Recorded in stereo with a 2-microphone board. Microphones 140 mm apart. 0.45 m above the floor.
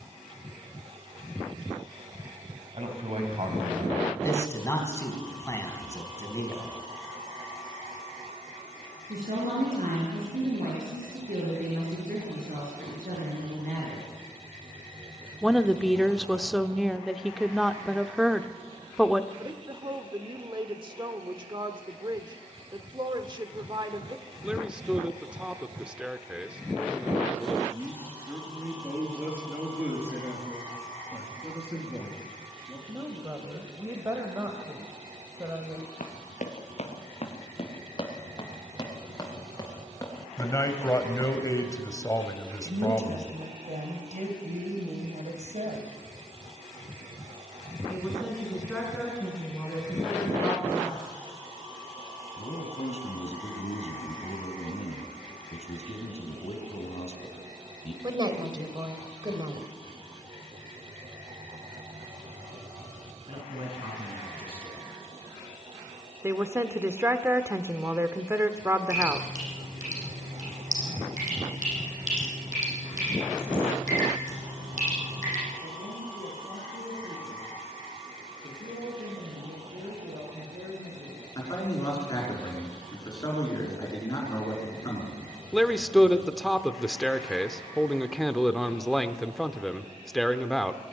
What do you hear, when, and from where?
2.7 s a man speaking: 45° right (ahead or behind), 3.5 m
4.1 s a man speaking: 20° left (ahead or behind), 4 m
9.1 s a woman speaking: 80° right, 6 m
15.4 s a woman speaking: centre (ahead or behind), 0.7 m
19.4 s a woman speaking: 35° right (ahead or behind), 1.2 m
24.4 s a man speaking: 5° right (ahead or behind), 0.9 m
27.7 s a man speaking: 15° right (ahead or behind), 5.5 m
32.9 s a woman speaking: 25° right (ahead or behind), 1.7 m
36.0 s running footsteps: 75° left (ahead or behind), 2.5 m; by 41.3 s 15° left (ahead or behind), 7.5 m
40.4 s a man speaking: 25° left (ahead or behind), 1.9 m
42.6 s a woman speaking: 60° right (ahead or behind), 3 m
47.9 s a woman speaking: centre (ahead or behind), 4.5 m
52.4 s a man speaking: 55° left (ahead or behind), 3.5 m
58.0 s a woman speaking: 35° right (ahead or behind), 2 m
63.3 s a man speaking: 45° right (ahead or behind), 6.5 m
66.2 s a woman speaking: 20° right (ahead or behind), 0.9 m
68.9 s dripping: 65° right (ahead or behind), 8.5 m
75.6 s a man speaking: 85° right, 8.5 m
81.3 s a man speaking: 30° left (ahead or behind), 6 m
85.5 s a man speaking: centre (ahead or behind), 0.8 m